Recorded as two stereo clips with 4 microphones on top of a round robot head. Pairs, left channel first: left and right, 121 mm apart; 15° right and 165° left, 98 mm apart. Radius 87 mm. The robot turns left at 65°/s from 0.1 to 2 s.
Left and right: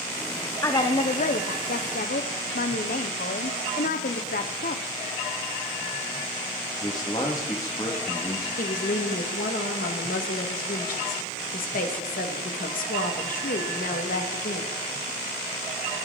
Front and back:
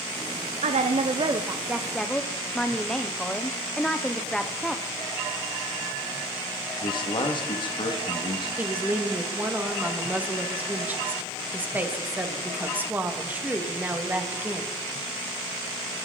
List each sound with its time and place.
0.6 s a woman speaking: 160° left, 1.0 m; by 4.8 s 70° left, 1.0 m
6.8 s a man speaking: 25° left, 2 m
8.6 s a woman speaking: 95° left, 2 m